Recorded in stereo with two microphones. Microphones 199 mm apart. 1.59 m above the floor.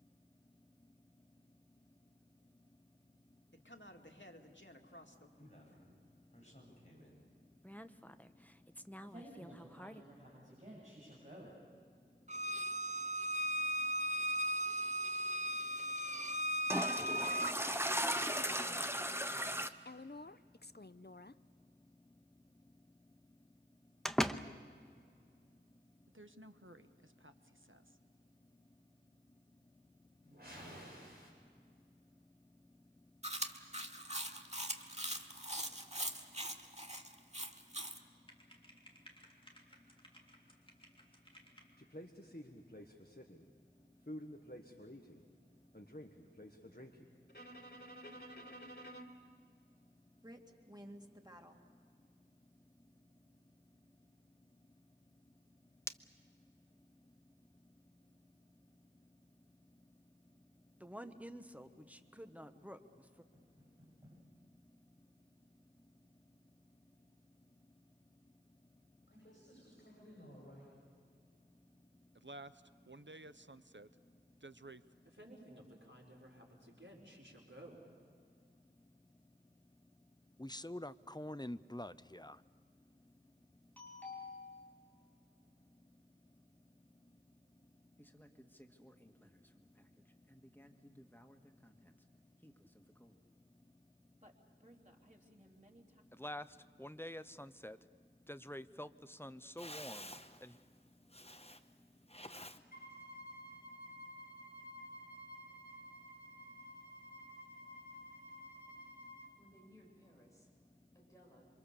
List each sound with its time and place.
3.5 s a man speaking: 70° left (ahead or behind), 2.5 m
5.4 s a man speaking: 35° left (ahead or behind), 8.5 m
7.6 s a woman speaking: 10° left (ahead or behind), 1.0 m
9.0 s a woman speaking: 40° right (ahead or behind), 7 m
12.3 s a violin: 35° right (ahead or behind), 0.7 m
16.7 s a toilet flushing: 10° right (ahead or behind), 0.8 m
19.9 s a woman speaking: 55° left (ahead or behind), 0.6 m
24.1 s a door slam: centre (ahead or behind), 0.8 m
26.1 s a woman speaking: 85° right, 1.3 m
30.2 s a whoosh: 50° right (ahead or behind), 7 m
33.2 s chewing: 35° right (ahead or behind), 1.5 m
38.3 s typing on a keyboard: 25° left (ahead or behind), 3 m
41.8 s a man speaking: 50° left (ahead or behind), 1.5 m
47.3 s a violin: 60° left (ahead or behind), 2.5 m
50.2 s a woman speaking: 20° right (ahead or behind), 2.5 m
55.9 s breaking glass: 15° left (ahead or behind), 0.6 m
60.8 s a woman speaking: 5° right (ahead or behind), 1.2 m
63.3 s knocking: 15° right (ahead or behind), 9 m
69.1 s a man speaking: 60° left (ahead or behind), 9.5 m
72.2 s a man speaking: 65° right (ahead or behind), 0.7 m
75.0 s a woman speaking: 70° right (ahead or behind), 5 m
80.4 s a man speaking: 20° left (ahead or behind), 0.5 m
83.8 s a doorbell: 10° left (ahead or behind), 5 m
88.0 s a man speaking: 10° left (ahead or behind), 1.7 m
94.2 s a woman speaking: 35° right (ahead or behind), 3 m
96.1 s a man speaking: 10° left (ahead or behind), 0.7 m
99.6 s a whoosh: 30° left (ahead or behind), 0.9 m
102.7 s a violin: 45° left (ahead or behind), 3 m
109.4 s a woman speaking: 15° left (ahead or behind), 8 m